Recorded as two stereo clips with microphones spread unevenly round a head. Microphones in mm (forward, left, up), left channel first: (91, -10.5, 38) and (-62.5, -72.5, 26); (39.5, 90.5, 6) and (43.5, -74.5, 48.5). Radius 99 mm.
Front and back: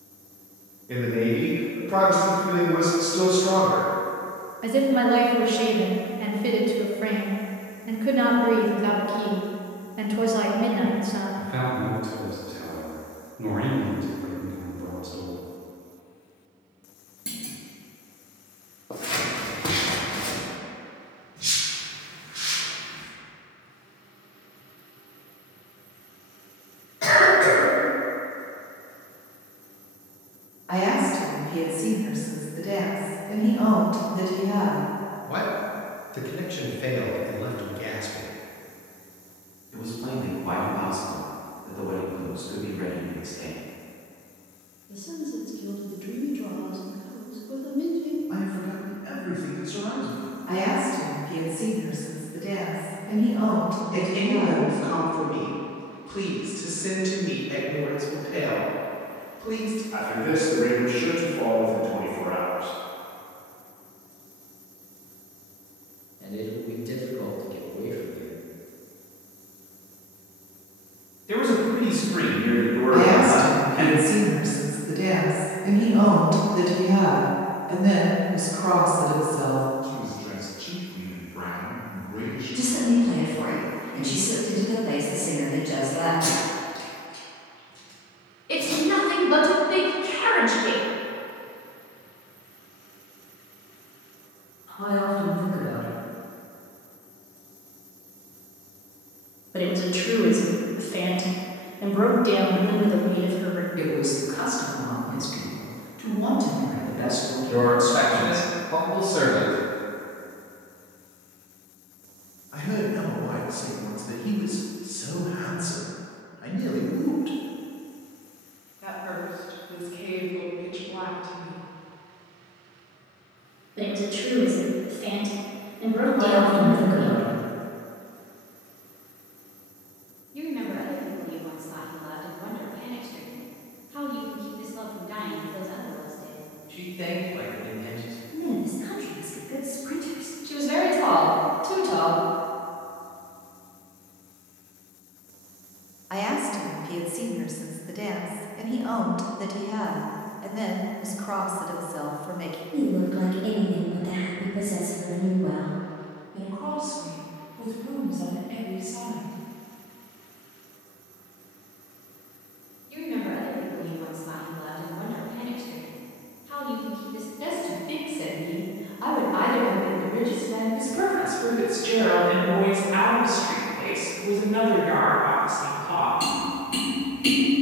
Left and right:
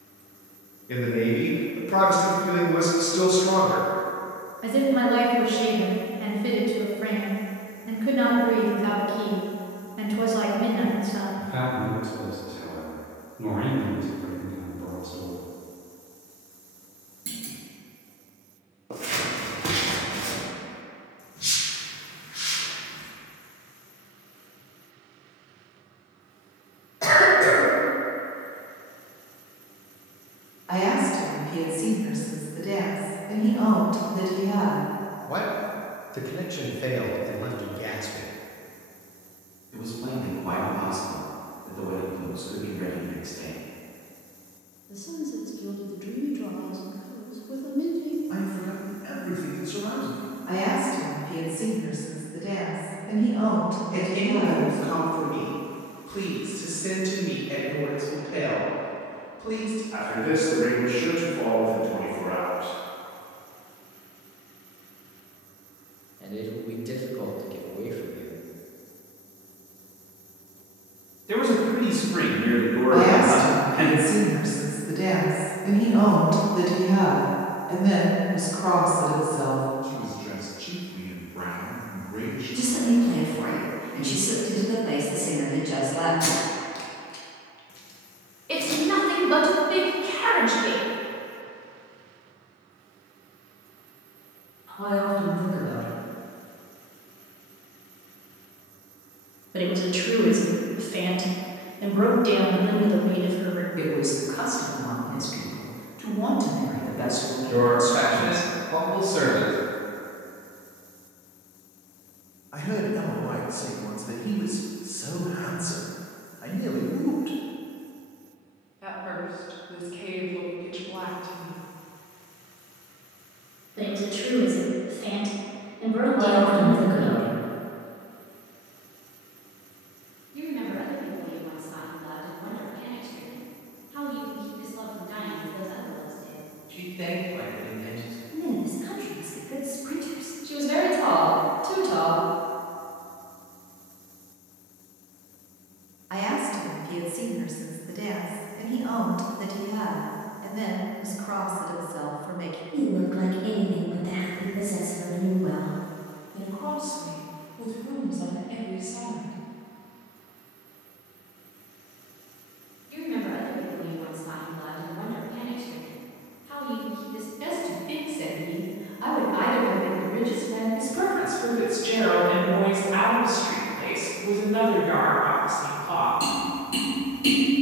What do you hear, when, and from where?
0.9 s a man speaking: 120° left, 0.5 m
4.6 s a woman speaking: 125° right, 0.6 m
11.4 s a man speaking: 150° right, 0.8 m
17.3 s a clunk: 70° right, 0.6 m
18.9 s scissors: 40° right, 0.7 m
21.4 s a whoosh: 135° left, 0.8 m
27.0 s a cough: 20° left, 1.1 m
30.7 s a woman speaking: 5° left, 1.7 m
35.3 s a man speaking: 30° left, 0.6 m
39.7 s a man speaking: 20° right, 1.8 m
44.9 s a woman speaking: 60° left, 0.6 m
48.3 s a man speaking: 90° left, 0.7 m
50.5 s a woman speaking: 10° right, 1.8 m
53.9 s a woman speaking: 20° left, 1.8 m
59.9 s a man speaking: 30° right, 2.0 m
66.2 s a man speaking: 10° left, 0.7 m
71.3 s a man speaking: 15° right, 1.7 m
72.9 s a woman speaking: 170° left, 0.8 m
79.8 s a man speaking: 35° right, 1.9 m
82.5 s a woman speaking: 5° left, 1.8 m
86.2 s tape being pulled: 90° left, 0.6 m
88.5 s a woman speaking: 5° right, 1.2 m
94.7 s a man speaking: 10° left, 1.6 m
99.5 s a woman speaking: 55° right, 0.8 m
103.8 s a woman speaking: 20° left, 1.0 m
107.5 s a man speaking: 40° right, 0.7 m
112.5 s a man speaking: 20° left, 0.7 m
118.8 s a woman speaking: 15° left, 1.1 m
123.8 s a woman speaking: 145° right, 1.2 m
126.0 s a man speaking: 30° left, 1.6 m
130.3 s a woman speaking: 75° right, 0.6 m
136.7 s a man speaking: 25° right, 1.8 m
138.3 s a woman speaking: 5° right, 1.4 m
140.4 s a woman speaking: 30° right, 1.2 m
146.1 s a woman speaking: 70° right, 0.7 m
152.7 s a woman speaking: 105° right, 0.7 m
156.3 s a woman speaking: 125° left, 0.9 m
162.9 s a woman speaking: 15° left, 1.4 m
167.4 s a woman speaking: 40° right, 1.2 m
170.8 s a woman speaking: 135° right, 1.1 m
176.2 s tapping: 15° left, 1.8 m